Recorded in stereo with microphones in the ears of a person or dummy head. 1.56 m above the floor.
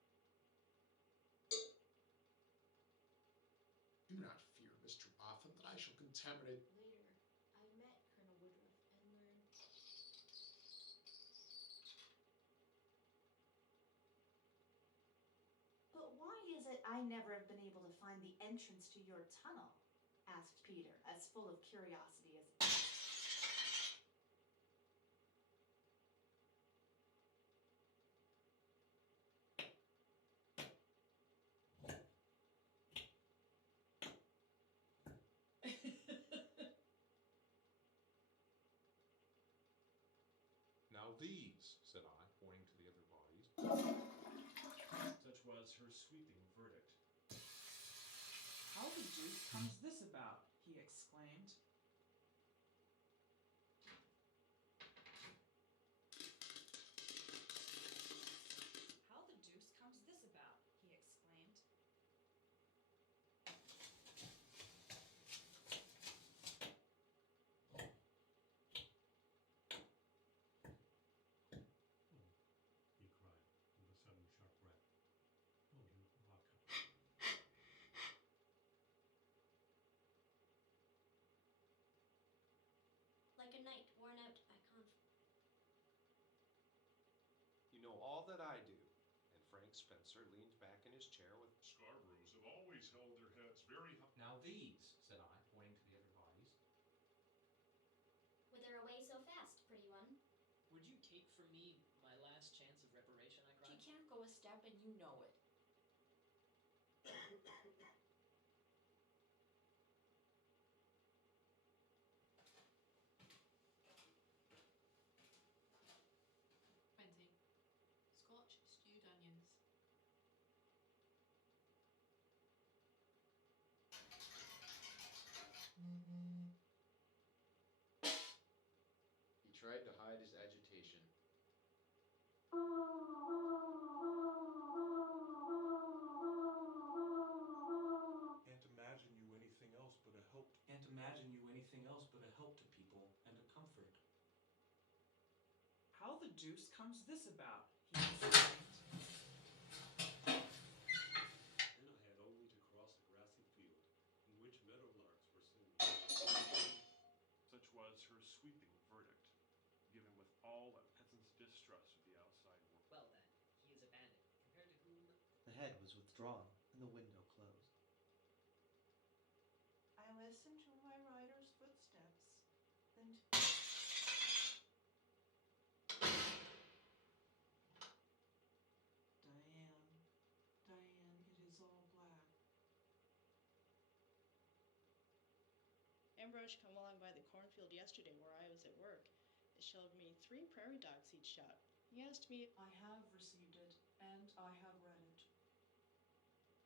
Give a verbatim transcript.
Do not fear, Mister Boffin, that I shall contaminate... Later, I met Colonel Woodruff and learned... But why is it I never have been able to find the entrance to your tunnel? Asked Peter, as full of curiosity as... Now these, said I, pointing to the other bodies. Such was her sweeping verdict. How the deuce comes this about? He exclaimed. How the deuce comes this about? He exclaimed. Sudden sharp breath. Oh, you vodka. Like a knight worn out by conflict. You know all that I do. And Frank Spencer leaned back in his chair with... Scarboroughs have always held their heads very high. Now these, said I, pointing to the other bodies. Whither away so fast, pretty one? Would you take from me my last chance of reparation, I cried? You can't go a step, and you know it. Twenty. Scotch stewed onions. Mm-hmm. He tried to hide his agitation. Can't imagine you anything else but a help. Can't imagine you anything else but a help to people and a comfort. How the deuce comes this about? He exclaimed. Then I had only to cross a grassy field in which meadowlarks were singing. Such was her sweeping verdict, given with all a peasant's distrust of the outside world. Well then, he is abandoned, compared to whom... The head was withdrawn, and the window closed. I listened to my rider's footsteps, and... Diane, Diane, it is all black. Ambrose came along by the cornfield yesterday where I was at work. It showed me three prairie dogs he'd shot. He asked me... I have received it, and I have read it.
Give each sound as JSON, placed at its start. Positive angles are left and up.
{"t": 1.5, "sound": "a cowbell", "side_deg": 45, "distance_m": 1.4}
{"t": 4.1, "sound": "a man speaking", "side_deg": 75, "distance_m": 1.0}
{"t": 6.7, "sound": "a woman speaking", "side_deg": 65, "distance_m": 1.2}
{"t": 9.5, "sound": "cutlery clinking", "side_deg": 50, "distance_m": 2.5}
{"t": 15.9, "sound": "a woman speaking", "side_deg": 25, "distance_m": 1.1}
{"t": 22.6, "sound": "breaking glass", "side_deg": -25, "distance_m": 1.3}
{"t": 29.6, "sound": "a clap", "side_deg": 35, "distance_m": 1.1}
{"t": 35.6, "sound": "a giggle", "side_deg": -20, "distance_m": 1.1}
{"t": 40.9, "sound": "a man speaking", "side_deg": -25, "distance_m": 0.6}
{"t": 43.6, "sound": "a toilet flushing", "side_deg": 45, "distance_m": 0.6}
{"t": 45.2, "sound": "a man speaking", "side_deg": -80, "distance_m": 1.8}
{"t": 47.3, "sound": "singing", "side_deg": -60, "distance_m": 0.8}
{"t": 48.7, "sound": "a woman speaking", "side_deg": -80, "distance_m": 0.7}
{"t": 53.8, "sound": "a cupboard door", "side_deg": -50, "distance_m": 1.8}
{"t": 56.1, "sound": "a pop", "side_deg": 55, "distance_m": 0.5}
{"t": 59.0, "sound": "a woman speaking", "side_deg": -45, "distance_m": 1.1}
{"t": 63.5, "sound": "running footsteps", "side_deg": -25, "distance_m": 2.0}
{"t": 65.7, "sound": "a clap", "side_deg": 10, "distance_m": 2.5}
{"t": 72.1, "sound": "a man speaking", "side_deg": -5, "distance_m": 2.5}
{"t": 76.7, "sound": "breathing", "side_deg": 5, "distance_m": 1.0}
{"t": 83.4, "sound": "a woman speaking", "side_deg": 70, "distance_m": 1.3}
{"t": 87.7, "sound": "a man speaking", "side_deg": 0, "distance_m": 0.8}
{"t": 91.6, "sound": "a man speaking", "side_deg": 5, "distance_m": 2.5}
{"t": 94.2, "sound": "a man speaking", "side_deg": -70, "distance_m": 1.6}
{"t": 98.5, "sound": "a woman speaking", "side_deg": 15, "distance_m": 1.8}
{"t": 100.7, "sound": "a man speaking", "side_deg": -35, "distance_m": 1.1}
{"t": 103.6, "sound": "a woman speaking", "side_deg": -5, "distance_m": 1.2}
{"t": 107.0, "sound": "a cough", "side_deg": 55, "distance_m": 1.9}
{"t": 112.2, "sound": "footsteps", "side_deg": -15, "distance_m": 2.5}
{"t": 117.0, "sound": "a woman speaking", "side_deg": 60, "distance_m": 2.5}
{"t": 123.9, "sound": "ticking", "side_deg": 85, "distance_m": 1.1}
{"t": 125.8, "sound": "a phone buzzing", "side_deg": -30, "distance_m": 0.6}
{"t": 128.0, "sound": "a snare drum", "side_deg": 5, "distance_m": 1.4}
{"t": 129.4, "sound": "a man speaking", "side_deg": 25, "distance_m": 0.7}
{"t": 132.5, "sound": "an alarm", "side_deg": 20, "distance_m": 0.7}
{"t": 138.4, "sound": "a man speaking", "side_deg": -15, "distance_m": 1.0}
{"t": 140.7, "sound": "a man speaking", "side_deg": -65, "distance_m": 1.4}
{"t": 145.9, "sound": "a woman speaking", "side_deg": 40, "distance_m": 1.1}
{"t": 147.9, "sound": "a dog barking", "side_deg": 55, "distance_m": 1.8}
{"t": 151.8, "sound": "a man speaking", "side_deg": 55, "distance_m": 2.0}
{"t": 155.8, "sound": "a doorbell", "side_deg": -15, "distance_m": 1.8}
{"t": 157.5, "sound": "a man speaking", "side_deg": -5, "distance_m": 0.6}
{"t": 162.9, "sound": "a man speaking", "side_deg": -10, "distance_m": 1.4}
{"t": 165.5, "sound": "a man speaking", "side_deg": -25, "distance_m": 0.5}
{"t": 170.0, "sound": "a woman speaking", "side_deg": -10, "distance_m": 0.9}
{"t": 173.3, "sound": "breaking glass", "side_deg": -10, "distance_m": 0.7}
{"t": 175.9, "sound": "a door slam", "side_deg": -40, "distance_m": 1.6}
{"t": 179.2, "sound": "a woman speaking", "side_deg": 15, "distance_m": 1.4}
{"t": 186.2, "sound": "a woman speaking", "side_deg": 40, "distance_m": 0.5}
{"t": 192.6, "sound": "a woman speaking", "side_deg": 15, "distance_m": 1.3}